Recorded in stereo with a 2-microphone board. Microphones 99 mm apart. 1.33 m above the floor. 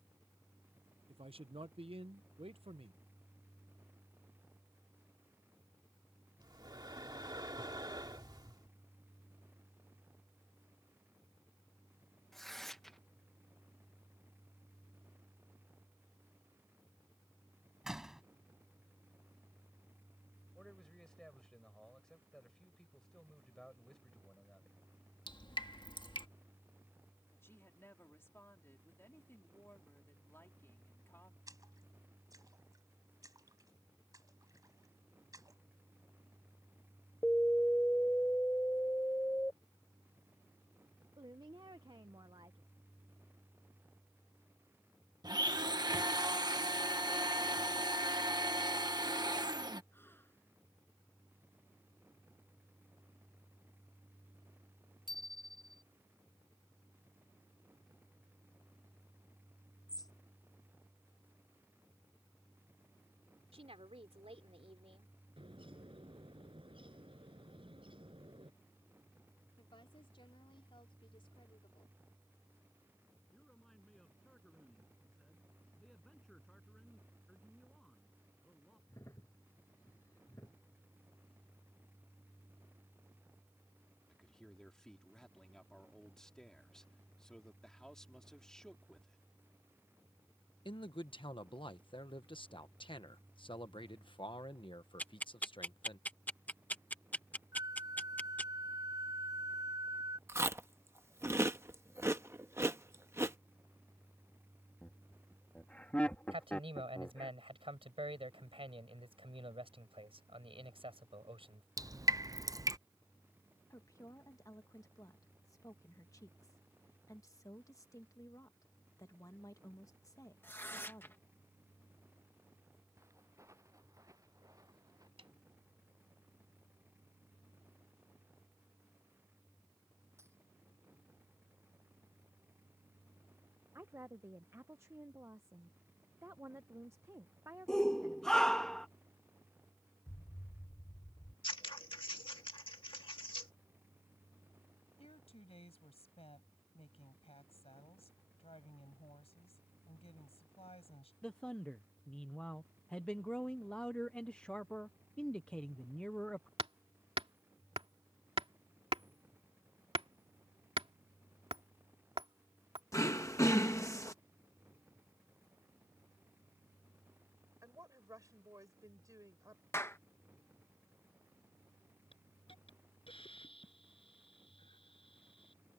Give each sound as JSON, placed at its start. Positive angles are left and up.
{"t": 1.1, "sound": "a man speaking", "side_deg": -70}
{"t": 6.4, "sound": "breathing", "side_deg": -45}
{"t": 12.3, "sound": "tearing paper", "side_deg": 5}
{"t": 17.8, "sound": "a door slam", "side_deg": -5}
{"t": 20.6, "sound": "a man speaking", "side_deg": 5}
{"t": 25.3, "sound": "dripping", "side_deg": 50}
{"t": 27.3, "sound": "a woman speaking", "side_deg": 25}
{"t": 31.5, "sound": "a splash", "side_deg": -40}
{"t": 37.2, "sound": "an alarm", "side_deg": 15}
{"t": 41.2, "sound": "a woman speaking", "side_deg": -45}
{"t": 45.2, "sound": "a blender", "side_deg": -45}
{"t": 49.9, "sound": "a gasp", "side_deg": 20}
{"t": 55.1, "sound": "a bicycle bell", "side_deg": -50}
{"t": 59.9, "sound": "a bird", "side_deg": 35}
{"t": 63.5, "sound": "a woman speaking", "side_deg": -85}
{"t": 65.4, "sound": "a bird", "side_deg": -60}
{"t": 69.6, "sound": "a woman speaking", "side_deg": 60}
{"t": 73.3, "sound": "a man speaking", "side_deg": 5}
{"t": 78.9, "sound": "a crack", "side_deg": 30}
{"t": 84.1, "sound": "a man speaking", "side_deg": 5}
{"t": 90.7, "sound": "a man speaking", "side_deg": 60}
{"t": 95.0, "sound": "ticking", "side_deg": 15}
{"t": 97.5, "sound": "a flute", "side_deg": -40}
{"t": 100.3, "sound": "chewing", "side_deg": -25}
{"t": 104.8, "sound": "laughter", "side_deg": 15}
{"t": 106.3, "sound": "a man speaking", "side_deg": -70}
{"t": 111.8, "sound": "dripping", "side_deg": -35}
{"t": 113.7, "sound": "a woman speaking", "side_deg": 35}
{"t": 120.4, "sound": "tearing paper", "side_deg": 25}
{"t": 123.0, "sound": "footsteps", "side_deg": -30}
{"t": 125.2, "sound": "a snare drum", "side_deg": -70}
{"t": 130.2, "sound": "a dropped coin", "side_deg": -25}
{"t": 133.8, "sound": "a woman speaking", "side_deg": -25}
{"t": 137.7, "sound": "a shout", "side_deg": 5}
{"t": 140.1, "sound": "an explosion", "side_deg": 65}
{"t": 141.4, "sound": "scissors", "side_deg": 60}
{"t": 145.0, "sound": "a woman speaking", "side_deg": 85}
{"t": 151.2, "sound": "a man speaking", "side_deg": 10}
{"t": 156.6, "sound": "hammering", "side_deg": -75}
{"t": 162.9, "sound": "throat clearing", "side_deg": 30}
{"t": 167.6, "sound": "a woman speaking", "side_deg": -35}
{"t": 169.7, "sound": "a clap", "side_deg": 25}
{"t": 172.1, "sound": "a hiss", "side_deg": 65}